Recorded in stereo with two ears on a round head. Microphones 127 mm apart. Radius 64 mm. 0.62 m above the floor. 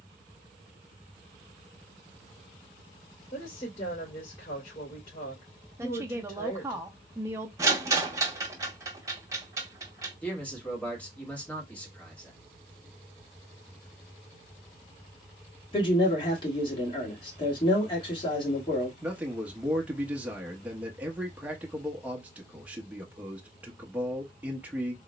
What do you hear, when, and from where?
3.3 s a woman speaking: 45° left (ahead or behind), 2.5 m
5.8 s a woman speaking: 20° right (ahead or behind), 0.6 m
7.6 s a rattle: 20° right (ahead or behind), 0.8 m
10.2 s a man speaking: 10° left (ahead or behind), 1.6 m
15.7 s a man speaking: 30° left (ahead or behind), 1.5 m
19.0 s a man speaking: 10° right (ahead or behind), 0.7 m